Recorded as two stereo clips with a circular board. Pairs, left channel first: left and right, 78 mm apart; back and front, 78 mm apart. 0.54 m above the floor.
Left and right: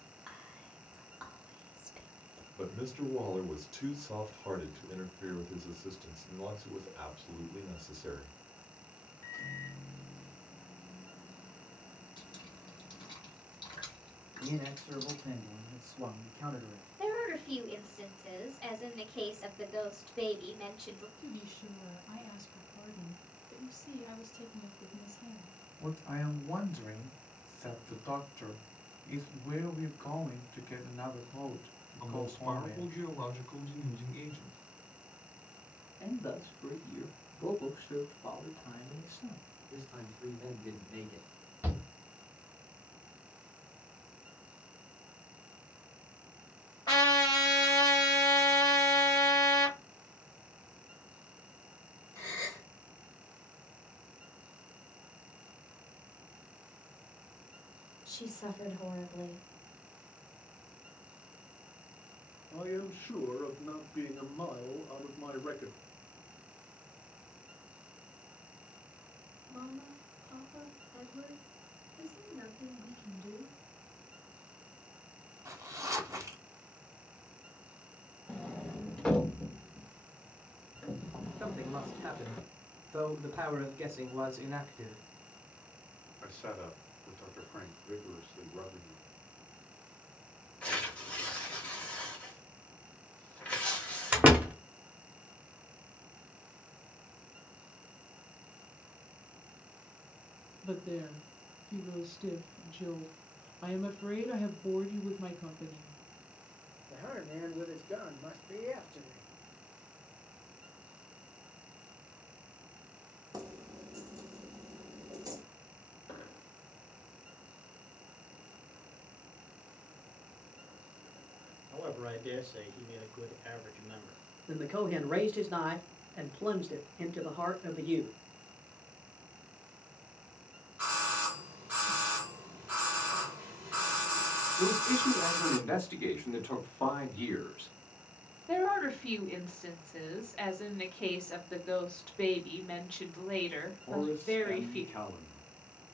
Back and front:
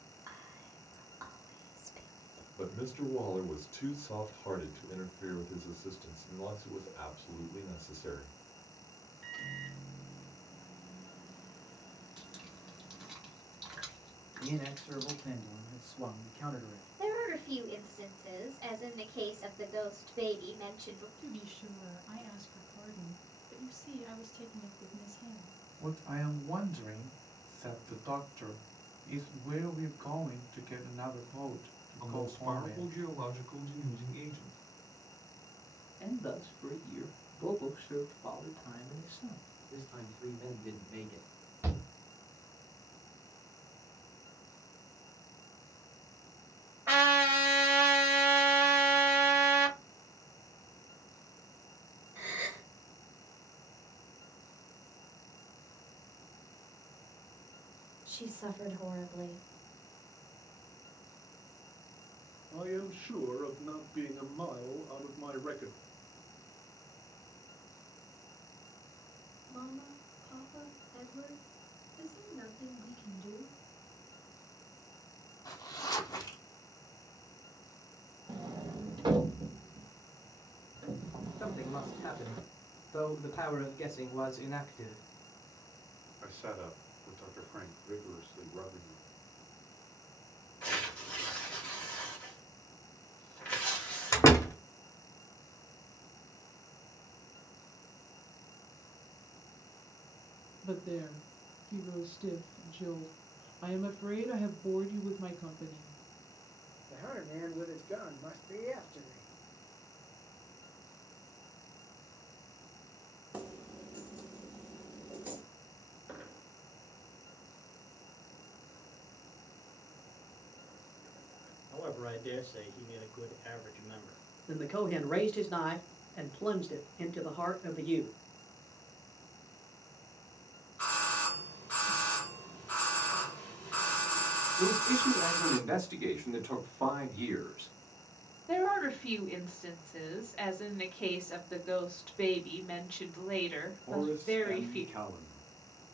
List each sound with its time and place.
0.3 s whispering: 15° right, 1.1 m
2.6 s a man speaking: 170° right, 0.9 m
9.2 s a microwave: 95° left, 0.5 m
12.2 s dripping: 85° left, 1.5 m
14.4 s a man speaking: 80° right, 0.9 m
17.0 s a woman speaking: 5° left, 1.0 m
21.2 s a woman speaking: 80° left, 1.9 m
25.8 s a man speaking: 35° left, 1.9 m
32.0 s a man speaking: 35° left, 2 m
36.0 s a man speaking: 125° left, 0.9 m
39.7 s a man speaking: 35° right, 1.3 m
41.6 s a shout: 40° right, 1.0 m
46.9 s a trumpet: 60° left, 1.7 m
52.1 s a gasp: 55° left, 1.7 m
58.0 s a woman speaking: 65° left, 1.5 m
62.5 s a man speaking: 55° left, 0.8 m
69.5 s a woman speaking: 55° right, 1.3 m
75.5 s a zipper: 140° right, 0.6 m
78.3 s a sliding door: 10° left, 0.6 m
81.4 s a man speaking: 145° right, 0.9 m
86.2 s a man speaking: 35° left, 1.1 m
90.6 s tearing paper: 135° left, 1.0 m
94.1 s a door slam: 155° right, 0.8 m
100.6 s a woman speaking: 15° left, 0.8 m
106.9 s a man speaking: 5° right, 1.3 m
113.3 s keys jangling: 65° right, 0.6 m
116.1 s a dropped coin: 70° left, 1.5 m
121.7 s a man speaking: 145° right, 0.8 m
124.5 s a man speaking: 130° right, 0.7 m
130.8 s a doorbell: 130° right, 1.3 m
134.6 s a man speaking: 35° left, 1.1 m
138.5 s a woman speaking: 135° left, 0.8 m
143.9 s a man speaking: 45° left, 0.8 m